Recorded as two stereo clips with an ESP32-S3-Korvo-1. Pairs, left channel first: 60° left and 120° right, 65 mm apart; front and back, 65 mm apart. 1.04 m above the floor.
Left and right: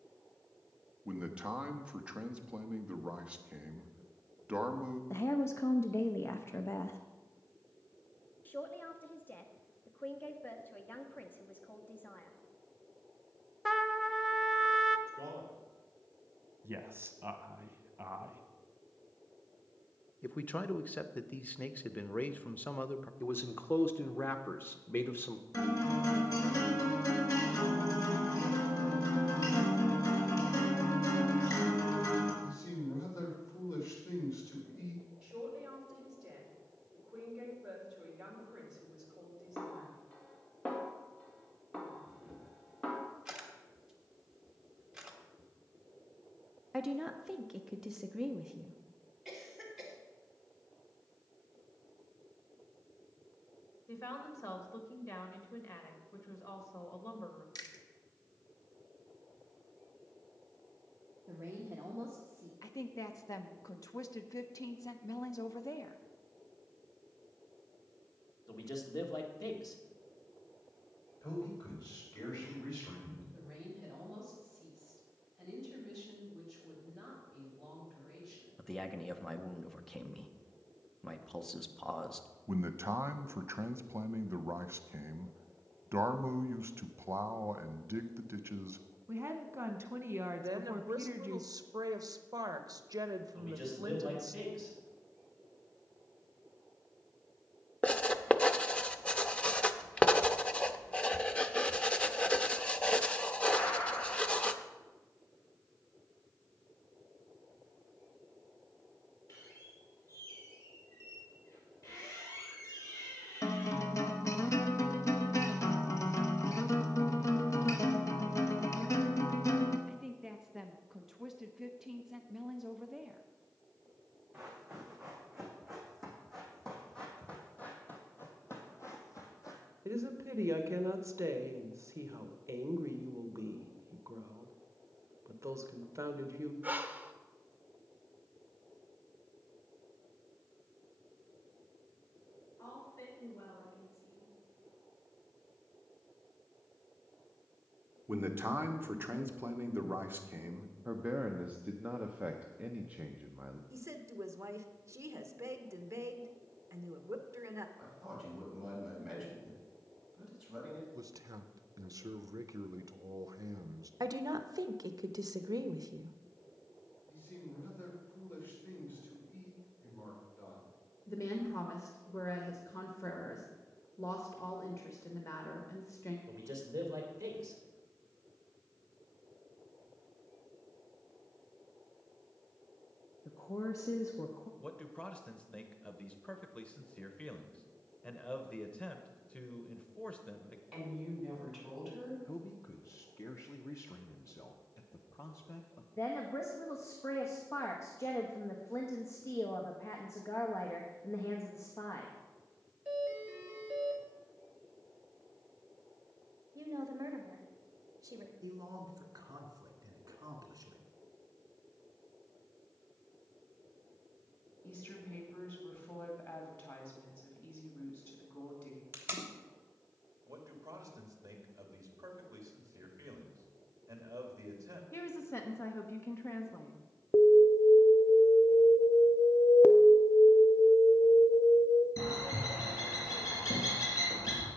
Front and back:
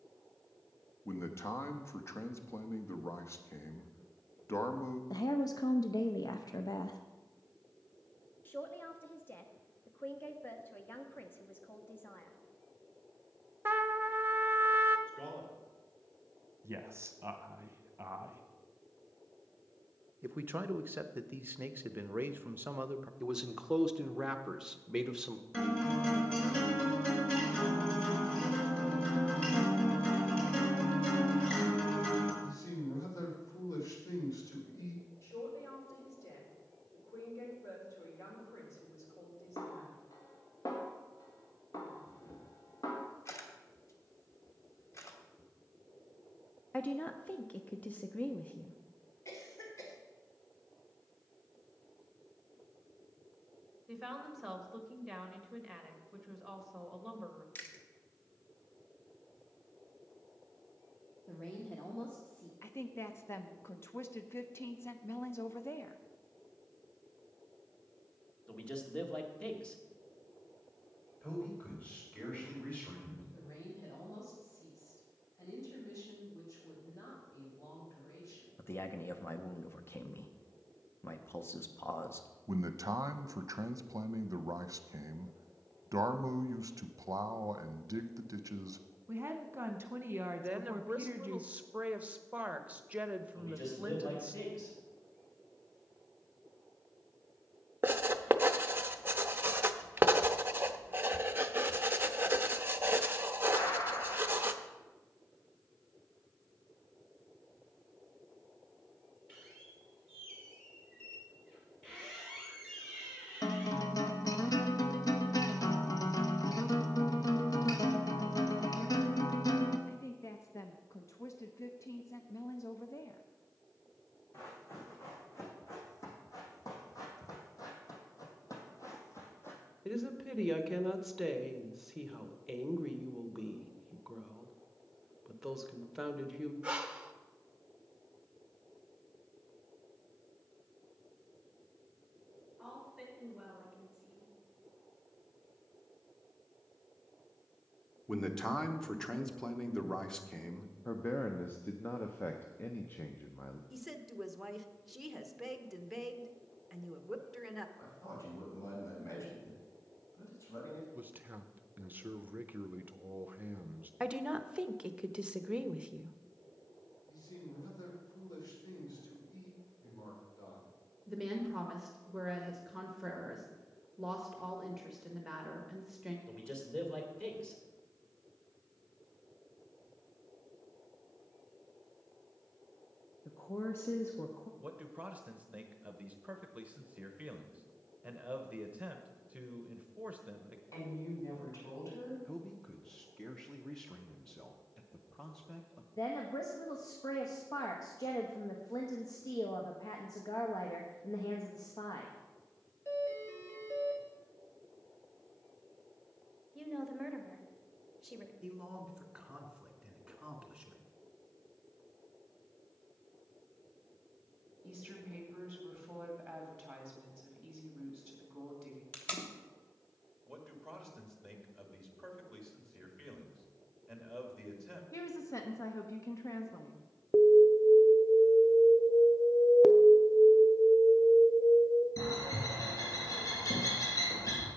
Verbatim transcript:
When the time for transplanting the rice came, Dharmu... The hair was combed daily after a bath. Shortly after his death, the queen gave birth to a young prince who was called Desire. Scholar? Yes, I, I. If we try to accept that these snakes had been raised from some other... It was enclosed in wrappers made of some... They seem rather foolish things to eat. Shortly after his death, the queen gave birth to a young prince who was called Desire. I do not think it could disagree with you. They found themselves looking down into an attic, which was also a lumber room. The rain can almost see. I think that's them twisted fifteen cent melons over there. So we just live like pigs. Toby could scarcely restrain. The rain had almost ceased, an intermission which would not be of long duration. But the agony of my wound overcame me. My pulses paused. When the time for transplanting the rice came, Dharmu used to plow and dig the ditches. We hadn't gone twenty yards then before a brisk Peter little juice spray of sparks jetted from we the just flint live like pigs. Twisted fifteen cent melons over there. It is a pity I cannot stay and see how angry you will be, he growled. But those confounded humans... All fit and well, I can see. When the time for transplanting the rice came, her barrenness did not affect any change in my life. He said to his wife, she has begged and begged, and you have whipped her enough. I thought you wouldn't mind my mentioning it, but it's running it. Was tapped and served regularly to all hands. I do not think it could disagree with you. These seem rather foolish things to eat, remarked Doc. The man promised, whereat his confreres lost all interest in the matter and strength. But we just live like pigs. The choruses were... What do Protestants think of these perfectly sincere feelings, and of the attempt to enforce them? And you never told her? Toby could scarcely restrain himself at the prospect of... Then a brisk little spray of sparks jetted from the flint and steel of a patent cigar lighter in the hands of the spy. You know the murderer. She... He longed for conflict and accomplishment. Eastern papers were full of advertisements of easy routes to the gold digging. What do Protestants think of these perfectly sincere feelings, and of the attempt... Here's a sentence I hope you can translate.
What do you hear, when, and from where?
1.1 s a man speaking: 45° right, 1.0 m
5.1 s a woman speaking: 15° left, 0.6 m
8.4 s a man speaking: 30° left, 0.9 m
13.7 s a trumpet: 150° left, 0.8 m
15.1 s a man speaking: 75° right, 2.5 m
16.6 s a man speaking: 155° right, 0.8 m
20.2 s a man speaking: 125° left, 0.5 m
23.2 s a man speaking: 105° left, 0.7 m
25.5 s a guitar: 75° left, 4.5 m
32.4 s a man speaking: 25° left, 3 m
35.2 s a man speaking: 40° right, 3.5 m
39.6 s a snare drum: 10° right, 1.6 m
42.1 s a camera shutter: 40° right, 1.2 m
46.7 s a woman speaking: 45° right, 0.6 m
49.2 s a cough: 35° right, 3 m
53.9 s a woman speaking: 95° left, 1.5 m
57.5 s chewing: 60° left, 0.9 m
61.3 s a woman speaking: 65° right, 1.1 m
62.6 s a woman speaking: 45° left, 0.8 m
68.5 s a man speaking: 75° left, 1.4 m
71.2 s a man speaking: 70° left, 5 m
73.3 s a woman speaking: 25° right, 5 m
78.6 s a man speaking: 20° right, 0.8 m
82.5 s a man speaking: 165° right, 0.6 m
89.1 s a woman speaking: 145° right, 0.9 m
90.4 s a woman speaking: 110° right, 0.8 m
93.3 s a man speaking: 25° right, 5 m
97.8 s writing: 130° left, 0.5 m
103.5 s a gunshot: 15° left, 1.3 m
109.3 s a squeak: 80° left, 5 m
113.4 s a guitar: 25° left, 0.8 m
119.9 s a woman speaking: 35° right, 0.6 m
124.3 s running footsteps: 40° right, 4 m; by 129.6 s 50° left, 2 m
129.8 s a woman speaking: 95° right, 1.0 m
136.6 s breathing: 130° right, 0.7 m
142.6 s a woman speaking: 95° left, 4 m
148.1 s a man speaking: 75° right, 1.0 m
150.8 s a man speaking: 55° right, 0.6 m
153.7 s a woman speaking: 90° right, 1.0 m
157.8 s a man speaking: 40° right, 5.5 m
160.9 s a man speaking: 120° right, 0.6 m
164.0 s a woman speaking: 105° right, 0.7 m
167.1 s a man speaking: 5° left, 4 m
171.1 s a woman speaking: 95° left, 1.2 m
176.3 s a man speaking: 75° right, 2.5 m
183.2 s a woman speaking: 45° left, 0.8 m
184.6 s a man speaking: 125° left, 0.8 m
190.7 s a woman speaking: 30° right, 6 m
192.2 s a man speaking: 80° left, 0.7 m
196.0 s a woman speaking: 20° left, 1.1 m
202.8 s a doorbell: 50° right, 2.5 m
206.6 s a woman speaking: 90° right, 1.4 m
208.4 s a man speaking: 100° right, 2 m
214.6 s a woman speaking: 95° left, 2 m
218.9 s tape being pulled: 65° right, 1.3 m
220.3 s a man speaking: 85° right, 1.8 m
224.9 s a woman speaking: 25° left, 1.0 m
227.1 s an alarm: 95° left, 0.5 m
232.0 s a bird: 30° left, 3.5 m